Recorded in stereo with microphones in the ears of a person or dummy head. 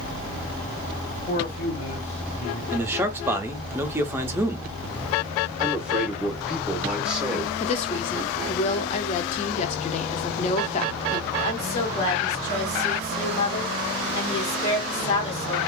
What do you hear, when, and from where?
1.3 s a man speaking: 30° left (ahead or behind), 2.0 m
2.7 s a man speaking: 15° right (ahead or behind), 0.5 m
5.6 s a man speaking: 5° right (ahead or behind), 1.2 m
7.6 s a woman speaking: 35° left (ahead or behind), 0.6 m
11.4 s a woman speaking: 30° left (ahead or behind), 1.5 m